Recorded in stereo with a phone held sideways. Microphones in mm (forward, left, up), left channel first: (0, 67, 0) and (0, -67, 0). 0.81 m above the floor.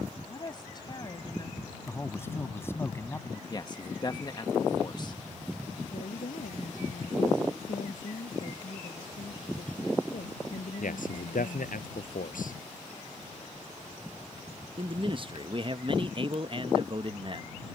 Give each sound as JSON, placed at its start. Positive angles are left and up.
{"t": 0.3, "sound": "a woman speaking", "side_deg": 30}
{"t": 1.9, "sound": "a man speaking", "side_deg": 15}
{"t": 3.5, "sound": "a man speaking", "side_deg": 30}
{"t": 5.9, "sound": "a woman speaking", "side_deg": 80}
{"t": 10.8, "sound": "a man speaking", "side_deg": 80}
{"t": 14.8, "sound": "a man speaking", "side_deg": -40}